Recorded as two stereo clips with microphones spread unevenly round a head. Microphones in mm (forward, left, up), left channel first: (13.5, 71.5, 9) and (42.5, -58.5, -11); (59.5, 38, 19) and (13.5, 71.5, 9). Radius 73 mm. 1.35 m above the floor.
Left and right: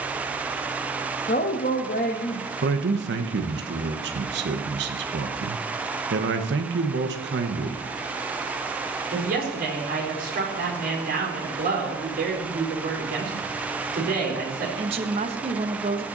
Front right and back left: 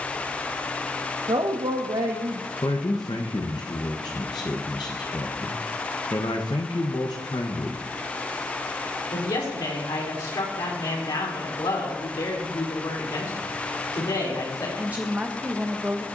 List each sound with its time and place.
1.3 s a woman speaking: 140° left, 1.5 m
2.6 s a man speaking: 85° right, 1.2 m
9.1 s a woman speaking: 55° right, 5 m
14.8 s a woman speaking: 135° right, 0.9 m